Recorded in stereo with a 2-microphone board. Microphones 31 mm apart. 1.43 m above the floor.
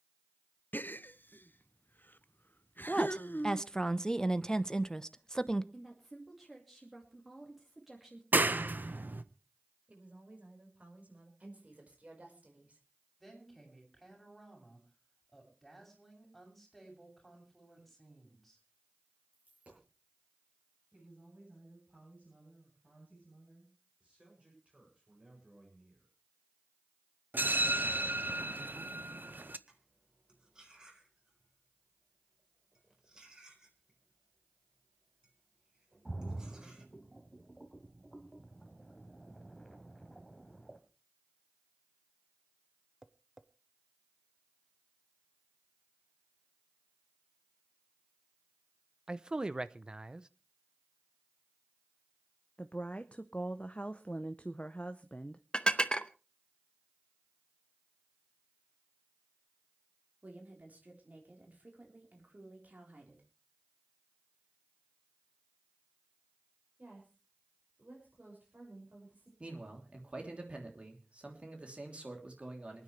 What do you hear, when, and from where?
0.7 s a gasp: 75° left (ahead or behind), 0.5 m
2.9 s a woman speaking: 20° left (ahead or behind), 0.9 m
5.7 s a woman speaking: 5° right (ahead or behind), 2.5 m
8.3 s a clap: 70° right (ahead or behind), 0.9 m
9.9 s a woman speaking: 50° right (ahead or behind), 5 m
11.4 s a woman speaking: 45° right (ahead or behind), 4.5 m
13.2 s a woman speaking: centre (ahead or behind), 7 m
19.3 s a dropped coin: 45° right (ahead or behind), 8 m
20.9 s a woman speaking: 40° right (ahead or behind), 8.5 m
24.0 s a man speaking: 35° right (ahead or behind), 7 m
27.3 s a bell: 70° right (ahead or behind), 0.7 m
29.7 s cutlery clinking: 25° right (ahead or behind), 4 m
36.0 s a splash: 5° left (ahead or behind), 2 m
43.0 s tapping: 15° right (ahead or behind), 0.9 m
49.1 s a man speaking: 25° right (ahead or behind), 0.7 m
52.6 s a woman speaking: 40° left (ahead or behind), 0.7 m
55.5 s dishes clattering: 30° left (ahead or behind), 0.8 m
60.2 s a woman speaking: 55° right (ahead or behind), 4 m
66.8 s a woman speaking: 60° right (ahead or behind), 6.5 m
69.4 s a man speaking: 35° right (ahead or behind), 3 m